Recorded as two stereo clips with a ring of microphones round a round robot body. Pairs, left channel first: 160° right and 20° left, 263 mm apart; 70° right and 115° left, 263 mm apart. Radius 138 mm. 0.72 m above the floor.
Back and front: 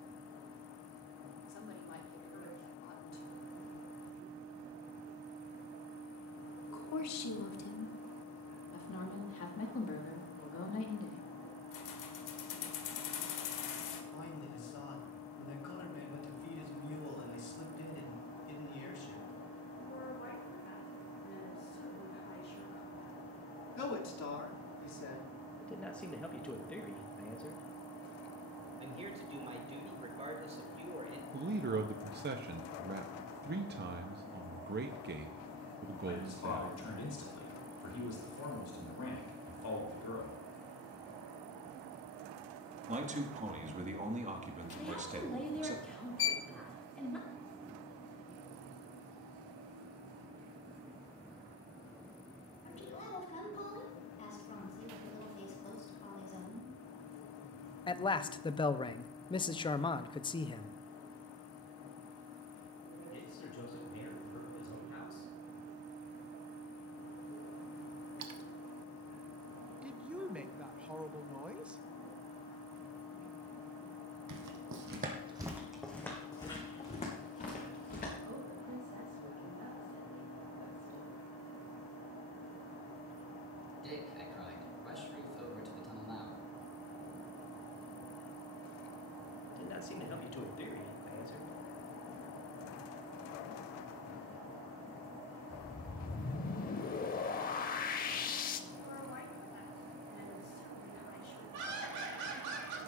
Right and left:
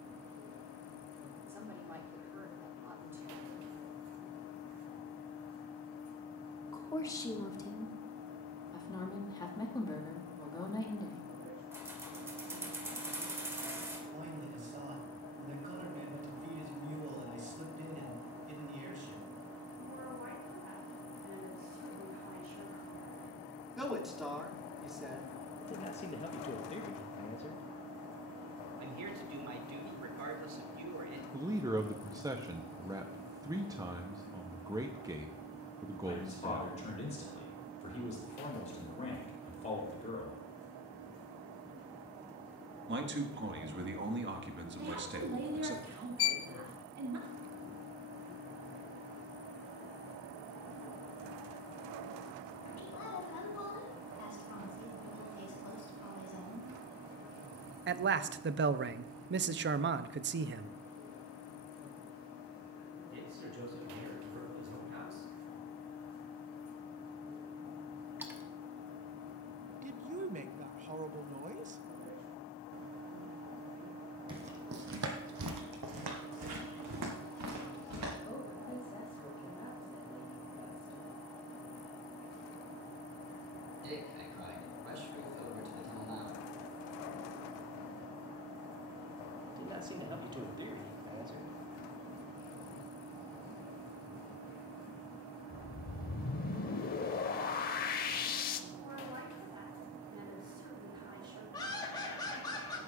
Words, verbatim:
Somebody might get hurt at that opportunity. Of course she loved him. Half Norman, half Mecklenburger will go night and day. Finally I saw it. And then Connor and I went to feed his mule and I slipped in and hid in the airship. We're white for that. And it's certainly not my shirt on that. No, it's Star, he said. It did not seem to help you to a theory, I answered. I'm here to do my duty regardless of you or it. The leader of the procession rapped three times on the great gate with a gold His father turned instantly, for he was the foremost in the rank and followed the Earl. My two ponies were the only occupants of my stable, except... And not... At last the bell rang. Missus Charmant could see him. It's Sir Joseph Mayer in his own house. Did you make that horrible noise? Dick, I cried, rush refill over to the Talmud. Did not seem to help you to a theory, I answered.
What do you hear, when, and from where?
1.5 s a woman speaking: 165° right, 2.5 m
6.7 s a woman speaking: 145° right, 1.4 m
8.7 s a woman speaking: 140° right, 1.6 m
11.7 s keys jangling: 165° right, 1.5 m
14.1 s a man speaking: 175° left, 3.5 m
19.8 s a woman speaking: 150° left, 6 m
23.8 s a man speaking: 160° right, 2 m
25.6 s a man speaking: 80° right, 0.9 m
28.8 s a man speaking: 90° left, 2 m
31.3 s a man speaking: 40° left, 0.7 m
36.0 s a man speaking: 135° right, 3 m
42.9 s a man speaking: 80° left, 1.4 m
44.8 s a woman speaking: 115° left, 2 m
46.2 s a violin: 110° right, 0.5 m
52.6 s a woman speaking: 95° right, 4 m
57.9 s a man speaking: 135° left, 0.6 m
63.1 s a man speaking: 165° left, 6 m
68.2 s a splash: 30° left, 1.1 m
69.8 s a woman speaking: 105° left, 0.7 m
74.3 s footsteps: 40° left, 1.6 m; by 78.2 s 140° left, 4.5 m
78.2 s a woman speaking: straight ahead, 1.8 m
83.8 s a man speaking: 115° left, 5 m
89.5 s a man speaking: 175° right, 1.7 m
95.5 s a whoosh: 110° right, 0.5 m
98.7 s a woman speaking: 175° right, 4 m
101.5 s laughter: 5° left, 2.5 m